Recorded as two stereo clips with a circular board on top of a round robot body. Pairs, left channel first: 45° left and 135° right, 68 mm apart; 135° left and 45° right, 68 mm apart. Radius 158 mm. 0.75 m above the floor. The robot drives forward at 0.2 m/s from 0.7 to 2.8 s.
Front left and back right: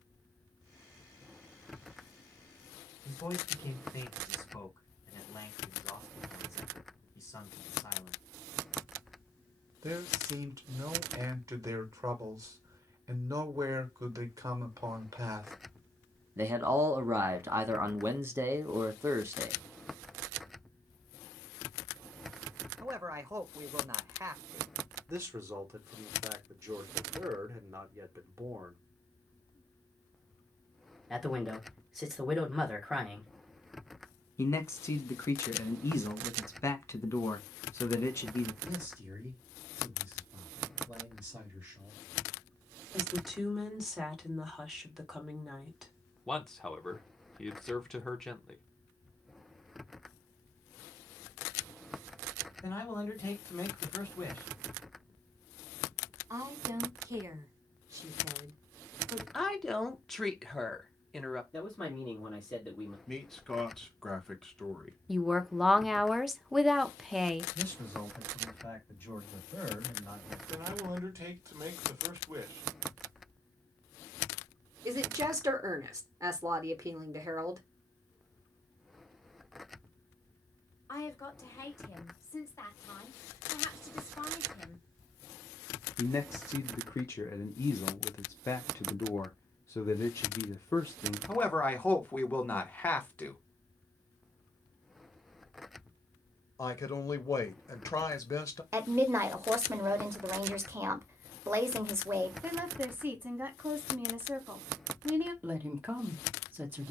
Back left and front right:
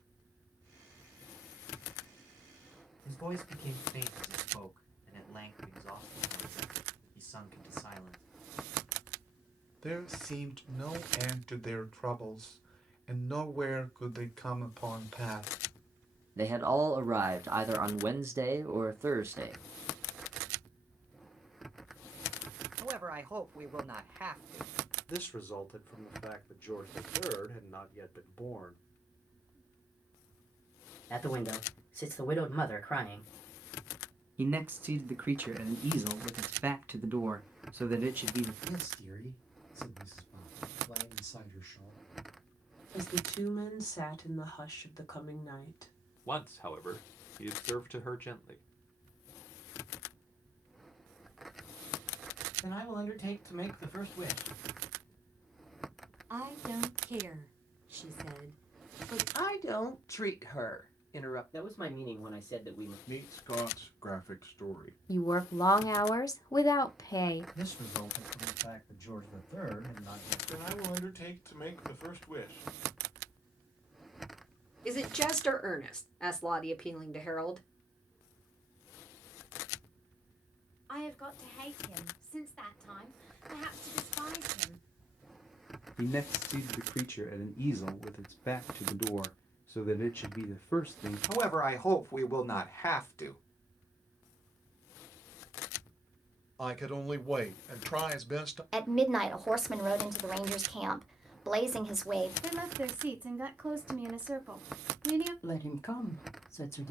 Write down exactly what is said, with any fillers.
His voice became faint as he spoke, and at length exhausted himself. He sunk into silence. There seemed no end to their troubles, and nowhere could they come upon path. They had all arrived either on Wednesday or Thursday. However, I hope we will not have to. This resulted from the fact that George the Third had not yet been born. At the window sits the widowed mother crying. He next seated the creature at an easel with its back to the door, so that it should be the... Yes, dearie, said Missus Potter, lying inside her shawl. As the two men sat in the hush of the coming night. Once, however, he observed to her gently. Then I will undertake to make the first wish. I don't care, she said. But I don't treat her. Interrupt. That was my meaning when I said that we must meet Scott's graphic story. You work long hours without pay. This resulted from the fact that George the Third had not yet. Then I will undertake to make the first wish. Is it jest or earnest? Asked Lottie, appealing to Harold. I have got to hate him since that time, perhaps to despise him. He next seated the creature at an easel with its back to the door, so that it should be the first thing. However, I hope we will not have to. I could only wait and try his best to... At midnight, a horseman rode into the Rangers' camp, blazing his way. They left their seats and got close to me in a circle. William? Let him come, said Sir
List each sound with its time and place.
3.0 s a man speaking: 75° left, 1.5 m
9.8 s a man speaking: 145° right, 0.9 m
16.4 s a man speaking: 90° right, 0.7 m
22.8 s a man speaking: 105° right, 0.6 m
25.1 s a man speaking: 170° right, 1.0 m
31.1 s a man speaking: 140° left, 1.1 m
34.4 s a man speaking: 10° left, 0.8 m
38.6 s a man speaking: 175° left, 1.4 m
42.9 s a woman speaking: 140° left, 1.4 m
46.3 s a man speaking: 125° left, 0.8 m
52.6 s a man speaking: 95° left, 1.7 m
56.3 s a woman speaking: 105° right, 0.9 m
59.3 s a woman speaking: 130° left, 0.8 m
61.5 s a man speaking: 115° left, 1.3 m
63.1 s a man speaking: 125° left, 0.8 m
65.1 s a woman speaking: 135° left, 0.5 m
67.5 s a man speaking: 105° left, 1.7 m
70.5 s a man speaking: 175° right, 1.0 m
74.8 s a woman speaking: 150° right, 0.9 m
80.9 s a woman speaking: 60° left, 1.2 m
86.0 s a man speaking: 85° left, 0.6 m
91.3 s a man speaking: 100° left, 0.9 m
96.6 s a man speaking: 45° left, 0.8 m
98.7 s a woman speaking: 130° right, 0.8 m
102.4 s a woman speaking: 95° right, 0.9 m
105.4 s a woman speaking: 170° left, 1.0 m